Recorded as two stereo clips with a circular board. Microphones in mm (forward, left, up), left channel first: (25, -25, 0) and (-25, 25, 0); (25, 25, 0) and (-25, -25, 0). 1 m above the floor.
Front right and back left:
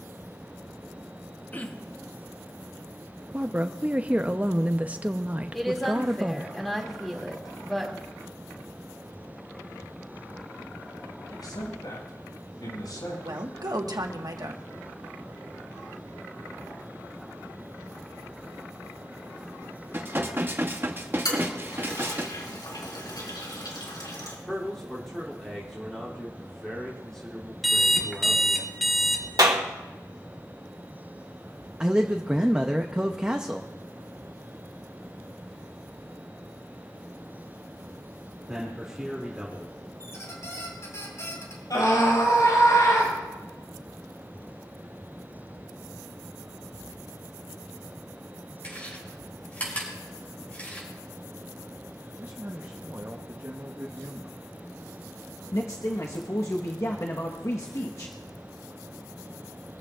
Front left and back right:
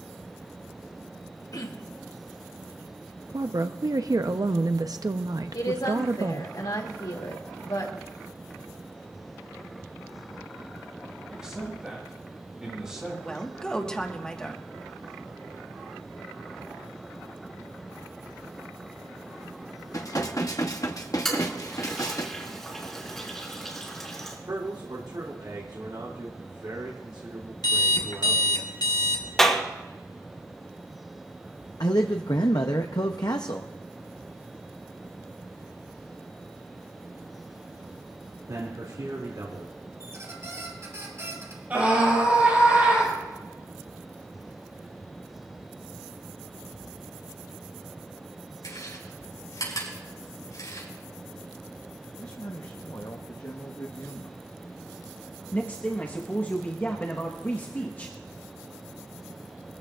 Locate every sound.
1.5 s throat clearing: 20° left, 1.0 m
3.3 s a woman speaking: 160° right, 0.8 m
5.5 s a woman speaking: 45° left, 2.5 m
11.3 s a man speaking: 55° right, 7 m
13.2 s a woman speaking: 125° left, 1.5 m
19.9 s dishes clattering: 80° left, 1.1 m
21.2 s a toilet flushing: 40° right, 3.5 m
24.5 s a man speaking: 130° right, 3 m
27.6 s an alarm clock: 45° left, 1.4 m
29.4 s a clap: 130° left, 1.8 m
31.8 s a man speaking: 60° left, 0.7 m
38.5 s a man speaking: 145° right, 2.5 m
40.0 s a squeak: 90° right, 3 m
41.7 s a scream: 70° right, 5.5 m
48.6 s chewing: 20° left, 5 m
52.2 s a man speaking: 75° left, 1.1 m
55.5 s a man speaking: 15° right, 1.3 m